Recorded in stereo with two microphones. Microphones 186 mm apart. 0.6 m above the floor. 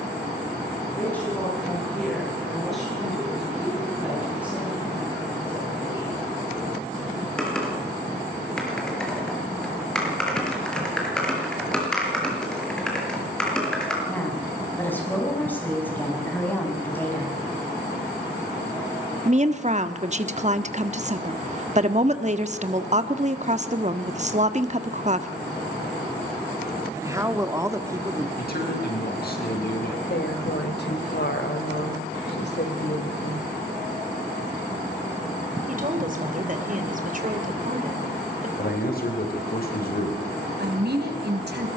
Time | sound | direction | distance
1.0 | a woman speaking | 10° left (ahead or behind) | 10 m
7.4 | typing on a keyboard | 5° left (ahead or behind) | 6 m
14.1 | a woman speaking | 10° left (ahead or behind) | 5.5 m
19.2 | a woman speaking | 40° right (ahead or behind) | 1.2 m
26.9 | a man speaking | 15° right (ahead or behind) | 1.5 m
28.4 | a man speaking | 55° left (ahead or behind) | 6 m
30.1 | a woman speaking | 60° left (ahead or behind) | 3 m
35.7 | a woman speaking | 45° right (ahead or behind) | 3 m
38.6 | a man speaking | 50° left (ahead or behind) | 3 m
40.6 | a woman speaking | 60° right (ahead or behind) | 3.5 m